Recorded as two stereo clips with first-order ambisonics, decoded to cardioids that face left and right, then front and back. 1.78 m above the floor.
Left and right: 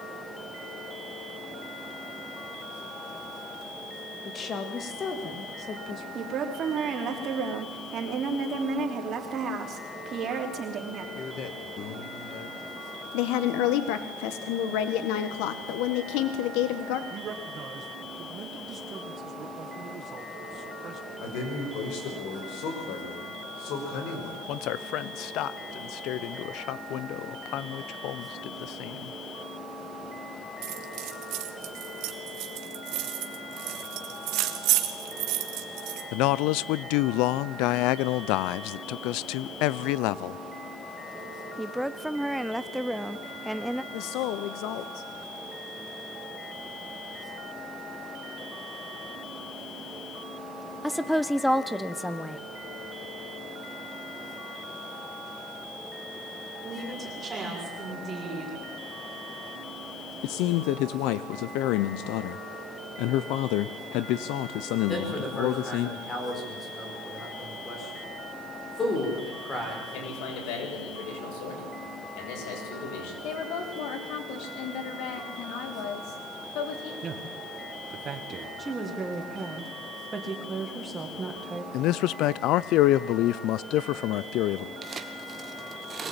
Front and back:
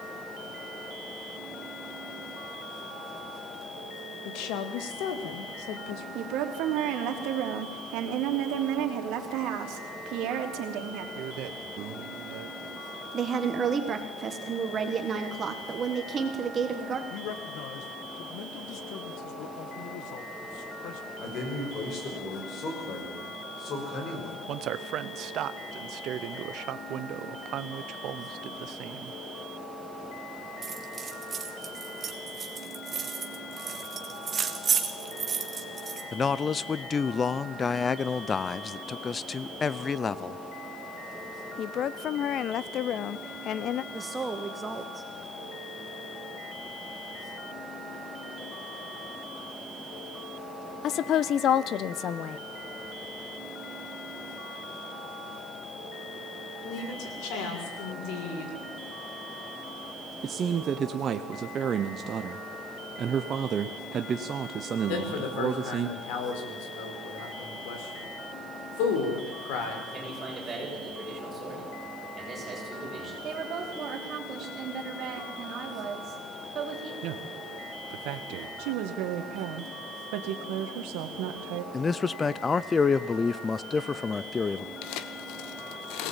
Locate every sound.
4.2 s a woman speaking: 25° left, 2.5 m
6.2 s a woman speaking: 145° right, 3 m
11.2 s a man speaking: 145° left, 2.5 m
13.1 s a woman speaking: 115° left, 1.7 m
17.1 s a man speaking: 30° right, 2 m
21.2 s a man speaking: 55° left, 6 m
24.5 s a man speaking: 130° left, 0.9 m
30.6 s keys jangling: 110° right, 1.7 m
36.1 s a man speaking: 70° left, 0.6 m
41.6 s a woman speaking: 5° right, 0.5 m
43.9 s a woman speaking: 100° left, 1.2 m
50.8 s a woman speaking: straight ahead, 0.7 m
56.6 s a woman speaking: 20° right, 6.5 m
60.2 s a man speaking: 115° left, 0.9 m
64.9 s a man speaking: 15° left, 5.5 m
69.9 s a man speaking: 100° left, 7.5 m
73.2 s a woman speaking: 120° left, 4 m
77.0 s a man speaking: 150° right, 1.8 m
78.6 s a woman speaking: 165° right, 2.0 m
81.7 s a man speaking: 70° left, 0.5 m
84.8 s tearing paper: 25° right, 1.2 m